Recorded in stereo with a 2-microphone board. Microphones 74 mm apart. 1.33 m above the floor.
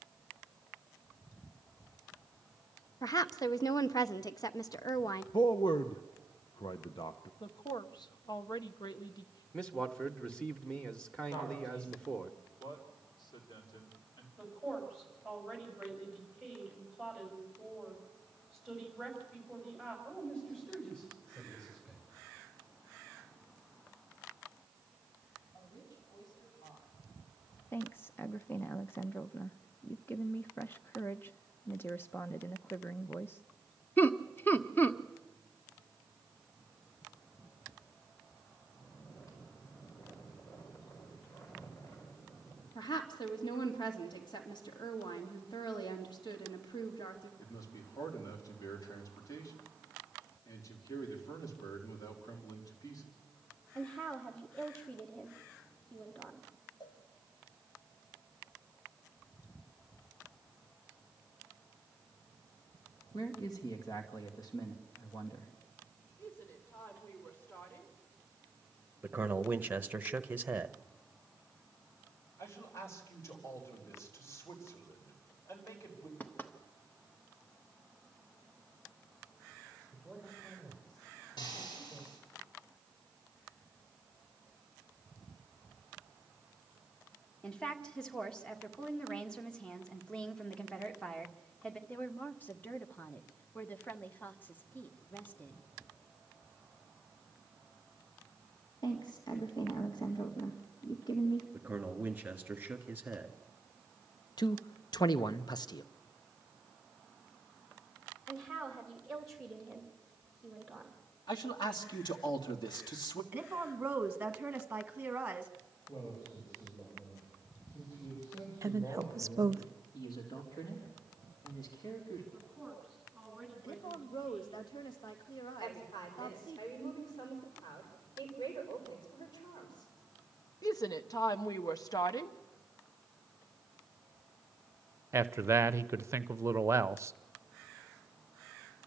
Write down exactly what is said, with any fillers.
Perhaps there was no one present except Mister Irwine. Forward! Cried the doctor. The corpse, already greatly de- Miss Watford received me as kindly oh, as before. What? Said Denton. The corpse, already greatly decayed and clotted with gore, stood erect before the eye. Oh, Mister Sturgis, said Missus Payne. A rich oyster pie. Thanks, Agrafena Alexandrovna. You've given me fresh courage, Mitty responded in a quivering voice. Perhaps there was no one present except Mister Irwine, who thoroughly understood and approved Arthur. It must be hard enough to bear transportation, and to carry the furnace burden without crumbling to pieces. And how have you ill-treated him? He went on. Where is he exactly at this minute, I wonder? Isn't it time we were starting? The Colonel Winchester shook his head. I shall ask you to alter this to Switzerland and make it with... In fact, his horse, after pulling the reins from his hands and fleeing from the Confederate fire, had been... There were marks of dirt upon it, where the friendly fox's feet rested. Thanks, Agrafena Alexandrovna. You've given me... The Colonel Winchester shook his head. two twenty-one Pastille. And how have you ill-treated him? He went on. I shall ask you to alter this to swi- And if on rose thou turnest thy clear eyes... Well, Heaven help us both. He is a doctrinaire, and his character... The corpse, already... And if on rose thou turnest thy clear eyes... Agnes, by removing some of the cloud, gave greater openings for her charms. Isn't it time we were starting? After that, he could think of little else.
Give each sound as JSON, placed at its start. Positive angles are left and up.
{"t": 3.0, "sound": "a woman speaking", "side_deg": 55, "distance_m": 0.7}
{"t": 5.3, "sound": "a man speaking", "side_deg": 85, "distance_m": 0.7}
{"t": 7.4, "sound": "a woman speaking", "side_deg": 70, "distance_m": 0.9}
{"t": 9.5, "sound": "a man speaking", "side_deg": 15, "distance_m": 1.0}
{"t": 11.3, "sound": "a man speaking", "side_deg": 75, "distance_m": 8.5}
{"t": 12.6, "sound": "a man speaking", "side_deg": 80, "distance_m": 3.5}
{"t": 14.4, "sound": "a woman speaking", "side_deg": 5, "distance_m": 6.0}
{"t": 20.1, "sound": "a man speaking", "side_deg": 10, "distance_m": 7.5}
{"t": 25.5, "sound": "a woman speaking", "side_deg": 65, "distance_m": 9.0}
{"t": 27.7, "sound": "a woman speaking", "side_deg": 30, "distance_m": 0.5}
{"t": 34.0, "sound": "laughter", "side_deg": 25, "distance_m": 0.9}
{"t": 38.7, "sound": "snoring", "side_deg": 45, "distance_m": 5.0}
{"t": 42.8, "sound": "a woman speaking", "side_deg": 75, "distance_m": 2.5}
{"t": 47.4, "sound": "a man speaking", "side_deg": 50, "distance_m": 4.0}
{"t": 53.8, "sound": "a woman speaking", "side_deg": 15, "distance_m": 1.2}
{"t": 56.8, "sound": "a cowbell", "side_deg": 85, "distance_m": 5.0}
{"t": 63.1, "sound": "a man speaking", "side_deg": 60, "distance_m": 2.0}
{"t": 66.2, "sound": "a woman speaking", "side_deg": 25, "distance_m": 4.0}
{"t": 69.0, "sound": "a man speaking", "side_deg": -25, "distance_m": 0.9}
{"t": 72.4, "sound": "a man speaking", "side_deg": 40, "distance_m": 4.5}
{"t": 76.2, "sound": "knocking", "side_deg": 25, "distance_m": 1.2}
{"t": 79.9, "sound": "a man speaking", "side_deg": 10, "distance_m": 4.5}
{"t": 81.4, "sound": "frying", "side_deg": 70, "distance_m": 5.0}
{"t": 87.4, "sound": "a woman speaking", "side_deg": 10, "distance_m": 1.8}
{"t": 91.9, "sound": "a woman speaking", "side_deg": 25, "distance_m": 1.2}
{"t": 98.8, "sound": "a woman speaking", "side_deg": 75, "distance_m": 1.9}
{"t": 101.5, "sound": "a man speaking", "side_deg": -20, "distance_m": 2.0}
{"t": 104.4, "sound": "a man speaking", "side_deg": 65, "distance_m": 0.8}
{"t": 108.3, "sound": "a woman speaking", "side_deg": 0, "distance_m": 2.5}
{"t": 111.3, "sound": "a man speaking", "side_deg": 85, "distance_m": 2.0}
{"t": 113.3, "sound": "a woman speaking", "side_deg": -20, "distance_m": 1.6}
{"t": 115.9, "sound": "a man speaking", "side_deg": 55, "distance_m": 8.5}
{"t": 118.6, "sound": "a woman speaking", "side_deg": -45, "distance_m": 0.6}
{"t": 119.9, "sound": "a man speaking", "side_deg": 70, "distance_m": 3.5}
{"t": 122.3, "sound": "a woman speaking", "side_deg": 0, "distance_m": 10.0}
{"t": 123.6, "sound": "a woman speaking", "side_deg": 80, "distance_m": 2.0}
{"t": 125.6, "sound": "a woman speaking", "side_deg": 80, "distance_m": 4.0}
{"t": 130.6, "sound": "a woman speaking", "side_deg": 55, "distance_m": 0.9}
{"t": 135.1, "sound": "a man speaking", "side_deg": -35, "distance_m": 0.6}